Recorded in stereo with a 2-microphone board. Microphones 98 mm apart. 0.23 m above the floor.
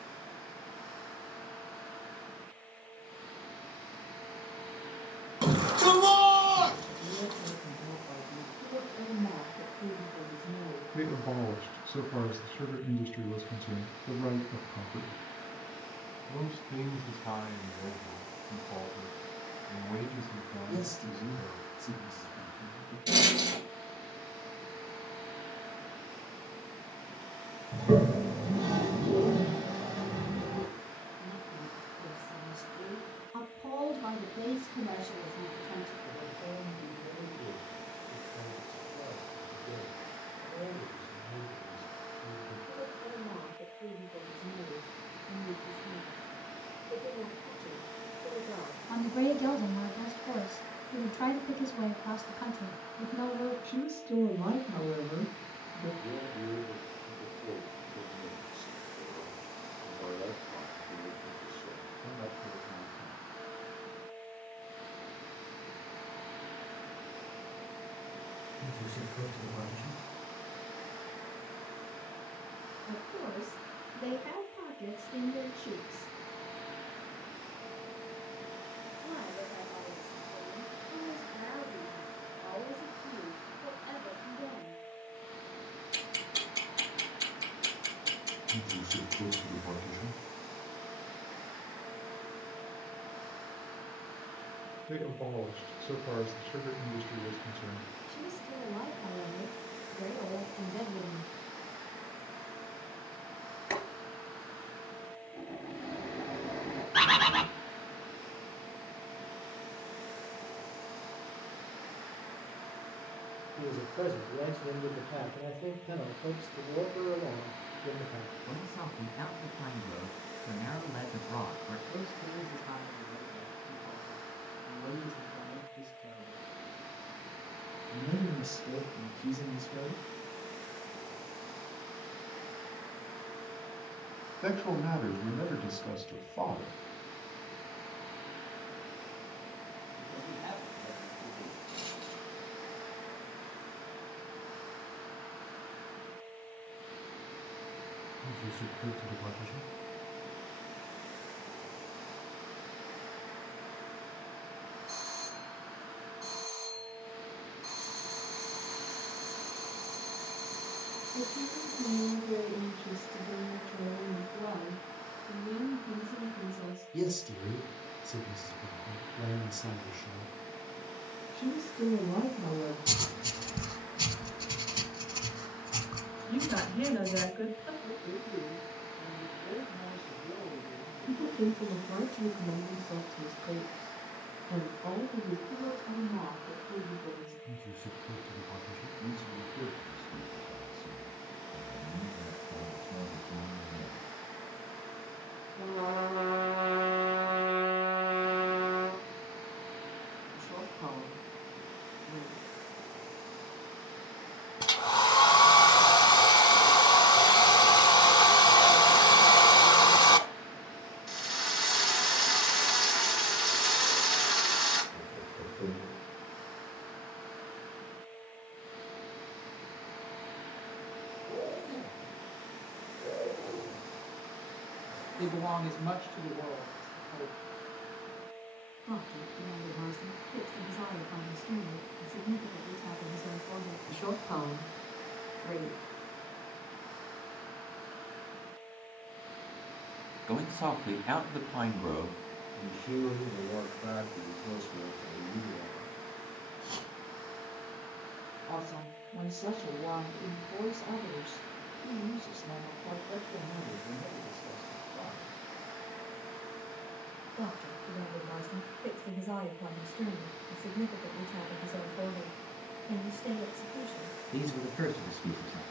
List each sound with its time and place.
5.4 s a shout: 50° right (ahead or behind), 2 m
7.0 s a woman speaking: 15° right (ahead or behind), 2.5 m
8.6 s a woman speaking: 55° right (ahead or behind), 3.5 m
10.9 s a man speaking: 15° left (ahead or behind), 1.8 m
16.3 s a man speaking: 15° left (ahead or behind), 1.5 m
20.7 s a man speaking: 35° right (ahead or behind), 4.5 m
23.1 s a rattle: 50° right (ahead or behind), 1.3 m
27.7 s a toilet flushing: 45° right (ahead or behind), 1.4 m
31.2 s a woman speaking: 50° right (ahead or behind), 2.5 m
36.0 s a man speaking: 45° right (ahead or behind), 4.5 m
42.7 s a woman speaking: 60° right (ahead or behind), 4.5 m
48.9 s a woman speaking: 30° left (ahead or behind), 1.4 m
53.6 s a woman speaking: 25° right (ahead or behind), 2 m
56.0 s a man speaking: 50° right (ahead or behind), 4 m
62.0 s a man speaking: 10° right (ahead or behind), 2.5 m
68.6 s a man speaking: 25° right (ahead or behind), 3.5 m
72.9 s a woman speaking: 25° right (ahead or behind), 2 m
79.0 s a woman speaking: 40° right (ahead or behind), 2.5 m
85.9 s ticking: 40° right (ahead or behind), 1.8 m
88.5 s a man speaking: 40° right (ahead or behind), 2.5 m
94.9 s a man speaking: 15° right (ahead or behind), 2.5 m
98.1 s a woman speaking: centre (ahead or behind), 2.5 m
103.7 s boiling: 15° left (ahead or behind), 3 m
106.9 s a bird: 5° left (ahead or behind), 1.1 m
113.6 s a man speaking: 55° right (ahead or behind), 4 m
118.5 s a man speaking: 25° left (ahead or behind), 1.6 m
121.9 s a man speaking: 55° right (ahead or behind), 1.7 m
127.9 s a man speaking: 35° right (ahead or behind), 1.7 m
134.4 s a man speaking: 10° right (ahead or behind), 1.5 m
140.0 s a man speaking: 35° right (ahead or behind), 2 m
141.7 s a rattle: 60° right (ahead or behind), 1.3 m
148.2 s a man speaking: 10° right (ahead or behind), 2.5 m
154.9 s a doorbell: 35° right (ahead or behind), 1.9 m
161.1 s a woman speaking: 50° right (ahead or behind), 2.5 m
166.9 s a man speaking: 5° right (ahead or behind), 2 m
171.3 s a woman speaking: 30° right (ahead or behind), 2 m
172.9 s writing: 50° right (ahead or behind), 0.8 m
176.3 s a woman speaking: 15° right (ahead or behind), 3 m
177.8 s a man speaking: 15° left (ahead or behind), 3 m
181.1 s a woman speaking: 50° right (ahead or behind), 2 m
185.5 s a woman speaking: 45° right (ahead or behind), 2.5 m
187.4 s a man speaking: 15° left (ahead or behind), 1.7 m
189.0 s a man speaking: 55° right (ahead or behind), 5 m
195.6 s a trumpet: 70° right (ahead or behind), 4 m
200.3 s a woman speaking: 35° right (ahead or behind), 1.3 m
204.6 s a hair dryer: 50° left (ahead or behind), 0.6 m
211.1 s a drill: centre (ahead or behind), 2.5 m
214.9 s laughter: 45° right (ahead or behind), 4 m
221.2 s a zipper: 40° right (ahead or behind), 3 m
225.2 s a woman speaking: 5° right (ahead or behind), 1.5 m
228.9 s a woman speaking: 30° right (ahead or behind), 1.6 m
233.9 s a woman speaking: 15° left (ahead or behind), 1.7 m
240.3 s a man speaking: 20° right (ahead or behind), 1.0 m
242.6 s a man speaking: 5° left (ahead or behind), 3 m
246.6 s a whoosh: 60° right (ahead or behind), 1.0 m
248.5 s a woman speaking: 60° right (ahead or behind), 3 m
253.1 s a man speaking: 45° right (ahead or behind), 4 m
257.4 s a woman speaking: 25° right (ahead or behind), 3.5 m
264.3 s a man speaking: 20° left (ahead or behind), 2.5 m